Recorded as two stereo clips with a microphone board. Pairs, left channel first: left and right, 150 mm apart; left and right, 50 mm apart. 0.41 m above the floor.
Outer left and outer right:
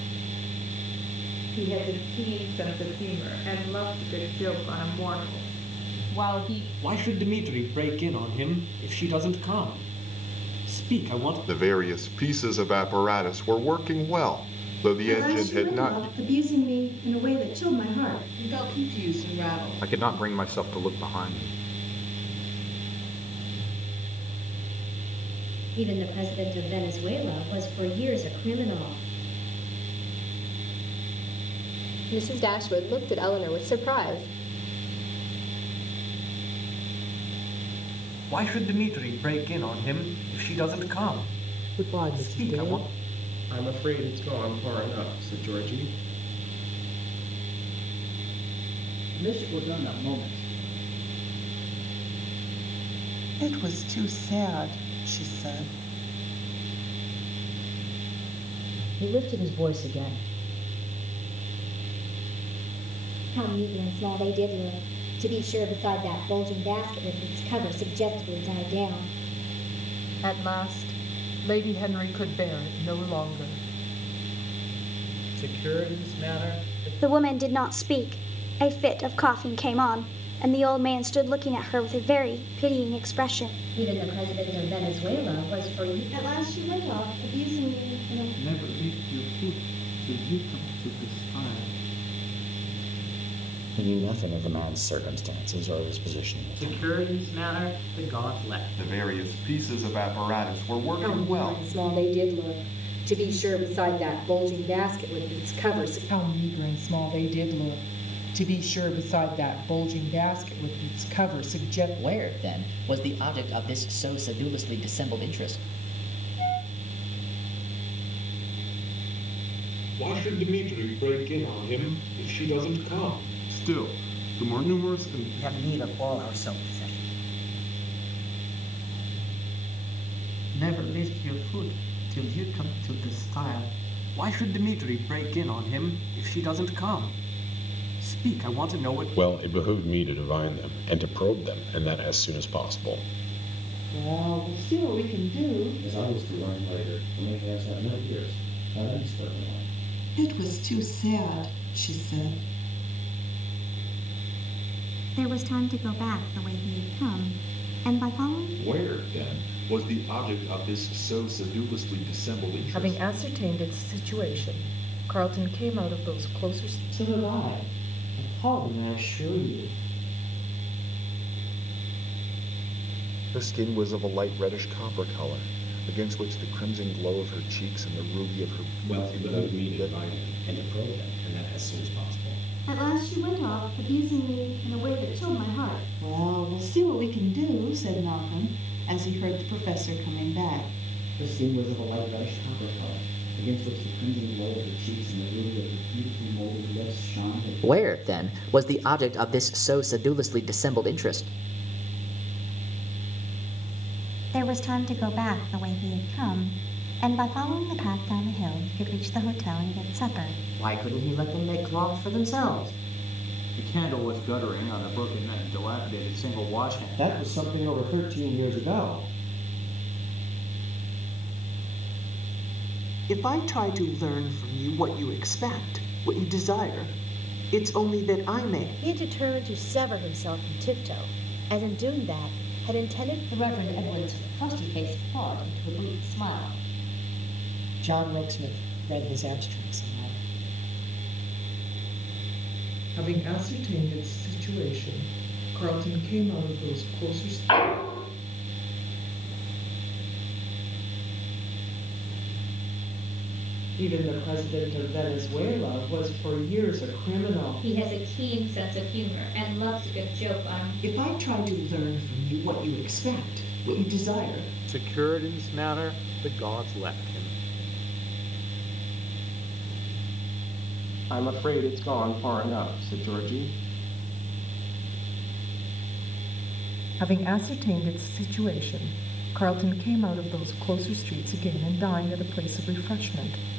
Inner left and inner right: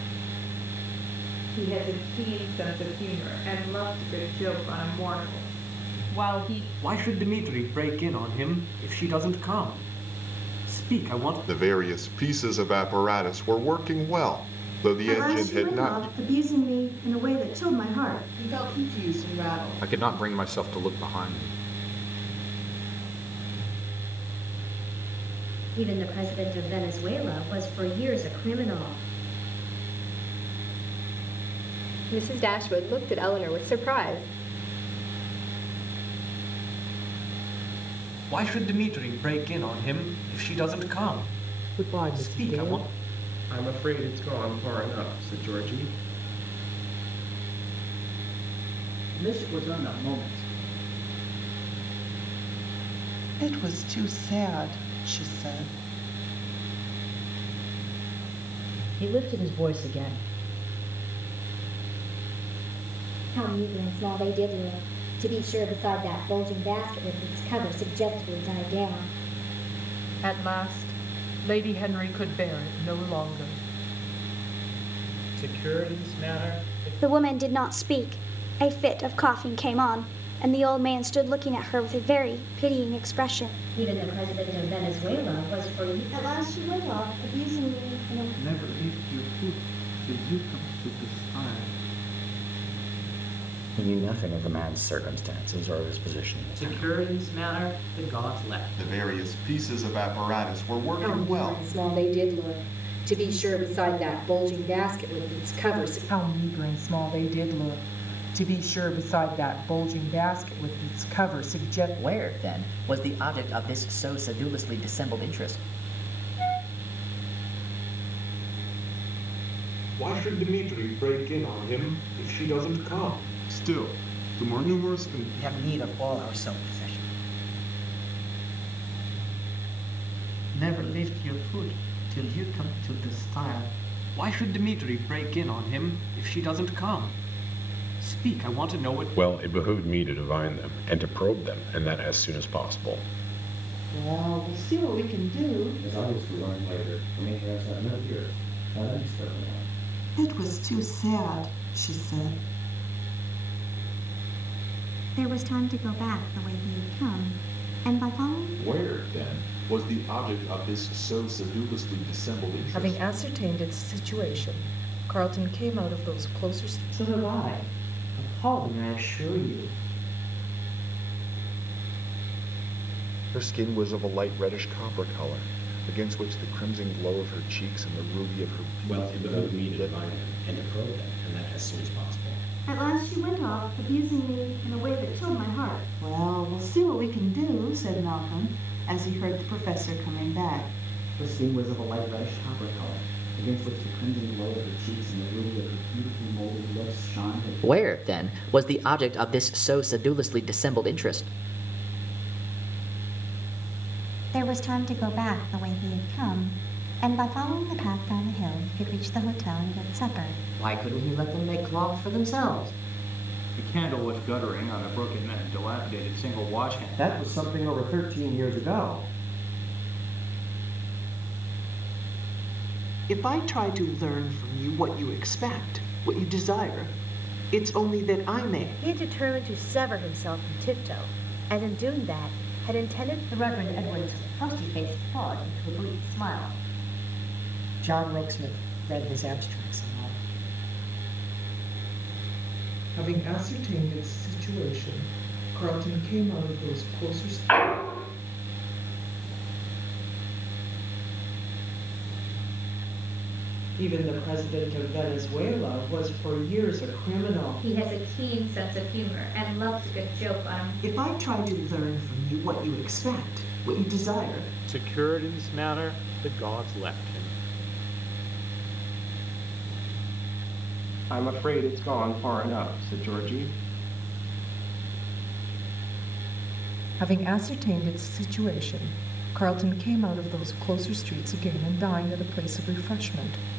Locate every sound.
1.6 s a woman speaking: 10° left (ahead or behind), 7.5 m; by 6.7 s 35° left (ahead or behind), 2.0 m
6.8 s a man speaking: 50° right (ahead or behind), 3.5 m
11.5 s a man speaking: 5° left (ahead or behind), 1.2 m
15.1 s a woman speaking: 75° right (ahead or behind), 5.5 m
18.4 s a woman speaking: 80° right, 7 m
19.8 s a man speaking: 10° left (ahead or behind), 1.3 m
25.8 s a woman speaking: 50° right (ahead or behind), 6 m
32.1 s a woman speaking: 30° left (ahead or behind), 1.7 m
38.3 s a man speaking: 15° left (ahead or behind), 3 m
41.8 s a woman speaking: 35° right (ahead or behind), 1.3 m
43.5 s a woman speaking: 35° right (ahead or behind), 6 m
49.1 s a man speaking: 60° right (ahead or behind), 5 m
53.4 s a woman speaking: 20° right (ahead or behind), 2.5 m
59.0 s a man speaking: 30° right (ahead or behind), 2.0 m
63.4 s a woman speaking: 50° right (ahead or behind), 7.5 m
70.2 s a woman speaking: 25° left (ahead or behind), 1.7 m
75.4 s a man speaking: 25° right (ahead or behind), 6.5 m
77.0 s a woman speaking: 5° left (ahead or behind), 0.9 m
83.8 s a woman speaking: 15° right (ahead or behind), 5.5 m
86.1 s a woman speaking: 85° right, 8.5 m
88.4 s a man speaking: 35° left (ahead or behind), 3 m
93.8 s a man speaking: 45° right (ahead or behind), 1.9 m
96.6 s a man speaking: 10° right (ahead or behind), 5 m
98.8 s a man speaking: 15° left (ahead or behind), 3.5 m
101.0 s a woman speaking: 25° right (ahead or behind), 7 m
106.1 s a woman speaking: 65° left (ahead or behind), 2.5 m
112.0 s a man speaking: 60° right (ahead or behind), 2 m
116.4 s a flute: 45° left (ahead or behind), 5.5 m
120.0 s a man speaking: 55° left (ahead or behind), 8 m
123.5 s a man speaking: 15° left (ahead or behind), 3 m
125.3 s a man speaking: 15° left (ahead or behind), 2.5 m
130.5 s a man speaking: 20° left (ahead or behind), 4 m
134.2 s a man speaking: 20° right (ahead or behind), 2.5 m
139.2 s a man speaking: 40° left (ahead or behind), 1.2 m
143.9 s a woman speaking: 10° left (ahead or behind), 7.5 m
145.8 s a man speaking: 35° right (ahead or behind), 9.5 m
150.2 s a woman speaking: 75° left (ahead or behind), 4.5 m
155.2 s a woman speaking: centre (ahead or behind), 3.5 m
158.6 s a man speaking: 80° right, 7.5 m
162.7 s a woman speaking: 10° right (ahead or behind), 2.0 m
166.9 s a woman speaking: 35° left (ahead or behind), 7.5 m
173.3 s a man speaking: 25° right (ahead or behind), 1.1 m
178.9 s a man speaking: 55° right (ahead or behind), 7 m
182.7 s a woman speaking: 35° left (ahead or behind), 4.5 m
186.0 s a woman speaking: 55° right (ahead or behind), 4 m
191.2 s a man speaking: 75° right (ahead or behind), 4 m
197.6 s a man speaking: 20° right (ahead or behind), 0.8 m
204.3 s a woman speaking: 5° right (ahead or behind), 3 m
210.6 s a man speaking: 20° left (ahead or behind), 4.5 m
213.6 s a man speaking: 30° left (ahead or behind), 3 m
217.0 s a man speaking: 50° right (ahead or behind), 2.5 m
223.1 s a woman speaking: 20° left (ahead or behind), 3 m
228.8 s a woman speaking: 40° right (ahead or behind), 1.4 m
233.3 s a woman speaking: 40° left (ahead or behind), 3 m
237.8 s a man speaking: 50° right (ahead or behind), 3 m
243.0 s a woman speaking: centre (ahead or behind), 8.5 m
247.5 s a clunk: 35° left (ahead or behind), 2.5 m
253.8 s a woman speaking: 15° left (ahead or behind), 9 m
257.6 s a woman speaking: 50° right (ahead or behind), 7 m
260.8 s a woman speaking: 75° right (ahead or behind), 4.5 m
264.7 s a man speaking: 15° right (ahead or behind), 0.8 m
271.1 s a woman speaking: 20° left (ahead or behind), 2.5 m
277.0 s a woman speaking: 10° left (ahead or behind), 2.5 m